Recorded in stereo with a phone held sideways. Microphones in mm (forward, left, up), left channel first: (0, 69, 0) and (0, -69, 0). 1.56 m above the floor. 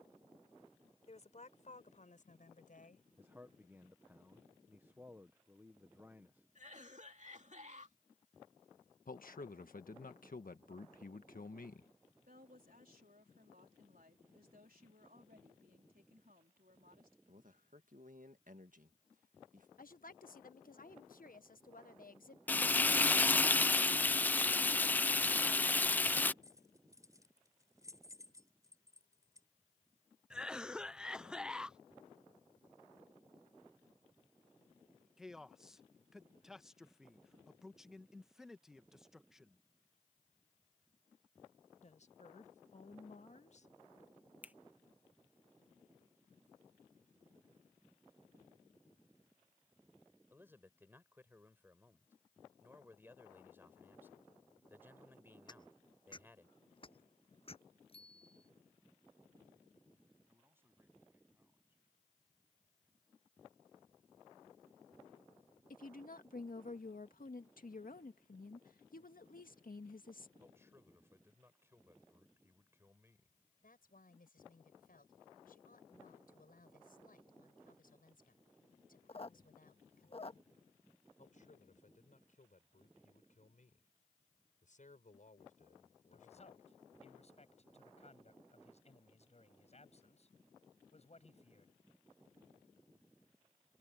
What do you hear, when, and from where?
1.1 s a woman speaking: 50° left (ahead or behind); by 3.0 s 70° left (ahead or behind)
3.2 s a man speaking: 15° right (ahead or behind)
6.5 s a cough: 55° right (ahead or behind)
9.1 s a man speaking: 80° left
12.3 s a woman speaking: 85° right
17.3 s a man speaking: 65° right (ahead or behind)
19.8 s a woman speaking: 80° left
22.5 s frying: 10° left (ahead or behind)
26.4 s keys jangling: 25° right (ahead or behind)
30.3 s a cough: 5° right (ahead or behind)
35.2 s a man speaking: 5° right (ahead or behind)
41.8 s a woman speaking: 50° left (ahead or behind)
44.4 s a finger snap: 10° right (ahead or behind)
50.3 s a man speaking: 15° right (ahead or behind)
55.5 s footsteps: 30° left (ahead or behind); by 57.6 s 45° left (ahead or behind)
57.9 s a bicycle bell: 40° left (ahead or behind)
60.3 s a man speaking: 15° right (ahead or behind)
65.7 s a woman speaking: 80° left
70.4 s a man speaking: 20° right (ahead or behind)
73.6 s a woman speaking: 80° left
79.1 s a squeak: 40° left (ahead or behind)
81.2 s a man speaking: 60° left (ahead or behind)
86.1 s a man speaking: 50° left (ahead or behind)